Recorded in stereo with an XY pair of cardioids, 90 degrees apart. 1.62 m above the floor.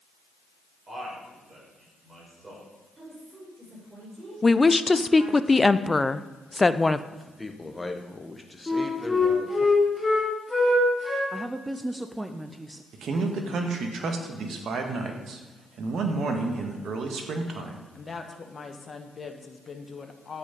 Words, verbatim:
We wish to speak with the emperor, said one of the people of Idaho wish to save their royal I have a business appointment, he said. The king of the country trusted these five knights, and one morning in the early springtime. And that's what my son Bibbs has been doing all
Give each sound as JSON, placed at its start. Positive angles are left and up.
{"t": 0.9, "sound": "a man speaking", "azimuth_deg": -35, "distance_m": 6.5}
{"t": 3.0, "sound": "a woman speaking", "azimuth_deg": -40, "distance_m": 6.0}
{"t": 4.4, "sound": "a woman speaking", "azimuth_deg": 20, "distance_m": 0.6}
{"t": 7.1, "sound": "a man speaking", "azimuth_deg": 15, "distance_m": 1.4}
{"t": 8.7, "sound": "a flute", "azimuth_deg": 15, "distance_m": 3.0}
{"t": 11.3, "sound": "a woman speaking", "azimuth_deg": -20, "distance_m": 0.7}
{"t": 12.9, "sound": "a man speaking", "azimuth_deg": -65, "distance_m": 1.9}
{"t": 17.9, "sound": "a woman speaking", "azimuth_deg": 40, "distance_m": 1.4}